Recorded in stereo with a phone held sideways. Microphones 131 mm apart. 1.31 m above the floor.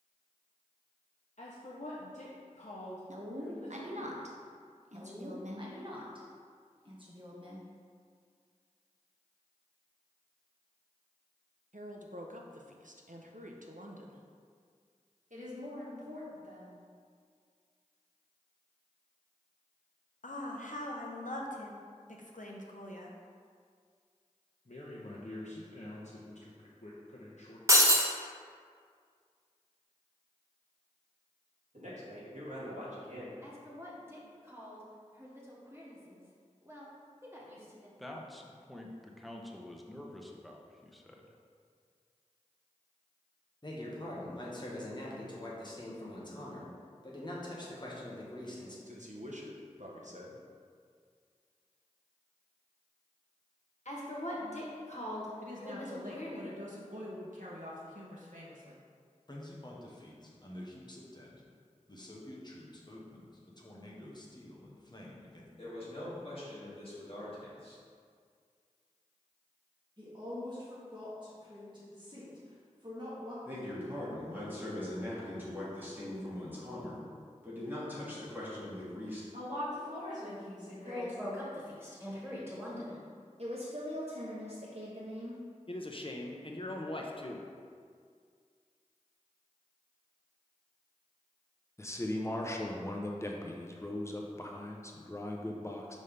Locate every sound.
1.4 s a woman speaking: 65° left (ahead or behind), 0.7 m
3.1 s a woman speaking: 65° right (ahead or behind), 0.9 m
4.9 s a woman speaking: 40° right (ahead or behind), 1.4 m
11.7 s a woman speaking: 80° right, 0.7 m
15.3 s a woman speaking: 75° right (ahead or behind), 1.5 m
20.2 s a woman speaking: 80° left, 0.8 m
24.6 s a man speaking: 65° left (ahead or behind), 0.7 m
27.7 s breaking glass: 25° right (ahead or behind), 0.7 m
31.7 s a man speaking: 65° right (ahead or behind), 1.9 m
33.4 s a woman speaking: 20° right (ahead or behind), 1.1 m
38.0 s a man speaking: centre (ahead or behind), 0.6 m
43.6 s a man speaking: 35° left (ahead or behind), 1.2 m
48.9 s a man speaking: 65° right (ahead or behind), 0.9 m
53.9 s a woman speaking: 65° left (ahead or behind), 1.3 m
55.4 s a woman speaking: 80° right, 0.8 m
59.3 s a man speaking: 35° left (ahead or behind), 0.9 m
65.6 s a man speaking: 45° left (ahead or behind), 1.9 m
70.0 s a woman speaking: 35° right (ahead or behind), 1.5 m
73.5 s a man speaking: 15° right (ahead or behind), 1.9 m
79.3 s a woman speaking: 80° right, 1.7 m
80.8 s a woman speaking: 10° right (ahead or behind), 1.3 m
83.4 s a woman speaking: 55° right (ahead or behind), 0.7 m
85.7 s a man speaking: 45° left (ahead or behind), 0.6 m
91.8 s a man speaking: 20° left (ahead or behind), 0.7 m